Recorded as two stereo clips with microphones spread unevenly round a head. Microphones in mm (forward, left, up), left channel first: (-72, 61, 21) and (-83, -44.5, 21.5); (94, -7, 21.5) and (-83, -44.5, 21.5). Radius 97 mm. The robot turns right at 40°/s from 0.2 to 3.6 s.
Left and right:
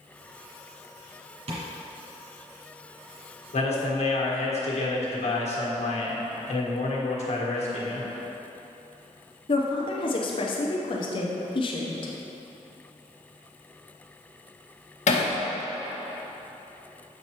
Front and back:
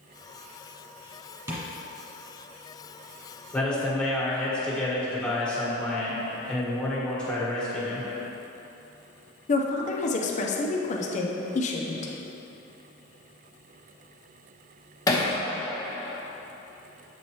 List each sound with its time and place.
1.5 s tapping: 100° right, 2.0 m; by 1.7 s 95° right, 2.0 m
3.5 s a man speaking: 95° left, 1.4 m
9.5 s a woman speaking: 55° left, 0.6 m
15.1 s hammering: 85° left, 0.9 m